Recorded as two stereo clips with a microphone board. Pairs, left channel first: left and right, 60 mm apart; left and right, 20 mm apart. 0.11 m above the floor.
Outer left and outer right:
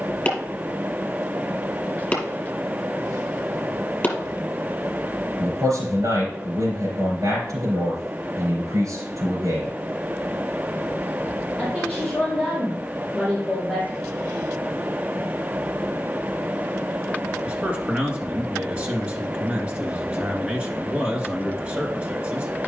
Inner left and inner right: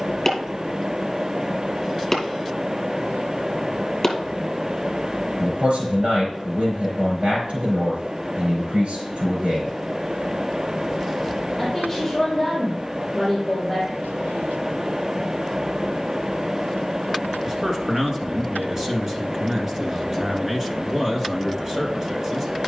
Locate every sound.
0.2 s chopping: 20° left (ahead or behind), 2 m
5.4 s a man speaking: 70° right (ahead or behind), 4 m
11.6 s a woman speaking: 10° right (ahead or behind), 4 m
17.4 s a man speaking: 20° right (ahead or behind), 1.5 m